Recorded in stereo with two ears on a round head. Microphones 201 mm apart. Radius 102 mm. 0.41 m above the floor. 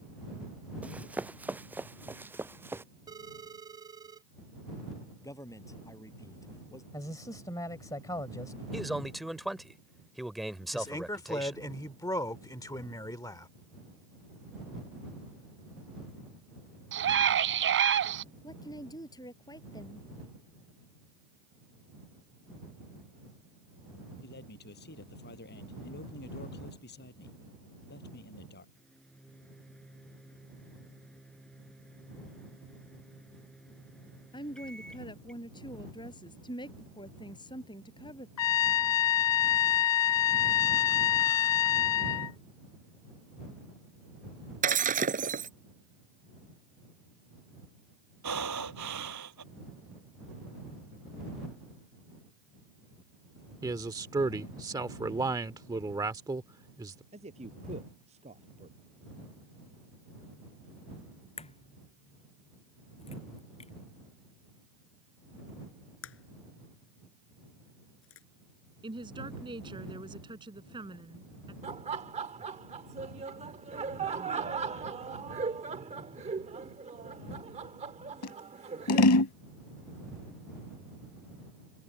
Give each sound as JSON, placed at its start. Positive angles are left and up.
{"t": 0.8, "sound": "running footsteps", "side_deg": -5}
{"t": 3.1, "sound": "a phone ringing", "side_deg": -20}
{"t": 5.2, "sound": "a man speaking", "side_deg": 15}
{"t": 6.9, "sound": "a man speaking", "side_deg": 15}
{"t": 8.7, "sound": "a man speaking", "side_deg": 0}
{"t": 10.7, "sound": "a man speaking", "side_deg": 15}
{"t": 16.9, "sound": "a scream", "side_deg": -55}
{"t": 18.4, "sound": "a woman speaking", "side_deg": 15}
{"t": 24.2, "sound": "a man speaking", "side_deg": 45}
{"t": 28.8, "sound": "a microwave", "side_deg": 5}
{"t": 34.3, "sound": "a woman speaking", "side_deg": 20}
{"t": 38.4, "sound": "a trumpet", "side_deg": 80}
{"t": 44.6, "sound": "breaking glass", "side_deg": -35}
{"t": 48.2, "sound": "breathing", "side_deg": -85}
{"t": 53.6, "sound": "a man speaking", "side_deg": -15}
{"t": 57.1, "sound": "a man speaking", "side_deg": -25}
{"t": 61.4, "sound": "a crack", "side_deg": 25}
{"t": 66.0, "sound": "a crack", "side_deg": 60}
{"t": 68.8, "sound": "a woman speaking", "side_deg": -20}
{"t": 71.6, "sound": "laughter", "side_deg": -30}
{"t": 78.2, "sound": "scissors", "side_deg": 70}